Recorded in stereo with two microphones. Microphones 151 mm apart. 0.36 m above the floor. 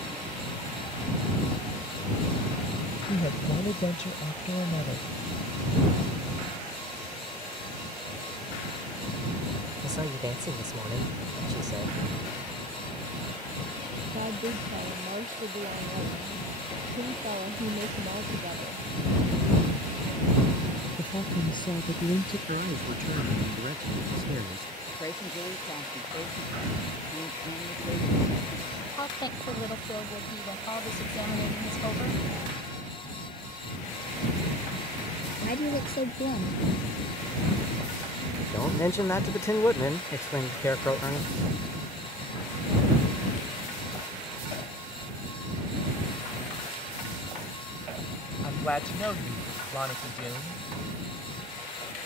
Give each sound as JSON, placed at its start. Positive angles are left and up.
{"t": 3.1, "sound": "a woman speaking", "side_deg": 50}
{"t": 9.8, "sound": "a man speaking", "side_deg": -25}
{"t": 14.1, "sound": "a woman speaking", "side_deg": -60}
{"t": 21.0, "sound": "a woman speaking", "side_deg": 30}
{"t": 22.5, "sound": "a man speaking", "side_deg": -75}
{"t": 25.0, "sound": "a woman speaking", "side_deg": 20}
{"t": 29.0, "sound": "a woman speaking", "side_deg": 30}
{"t": 35.4, "sound": "a woman speaking", "side_deg": 80}
{"t": 38.5, "sound": "a man speaking", "side_deg": 20}
{"t": 48.4, "sound": "a man speaking", "side_deg": 5}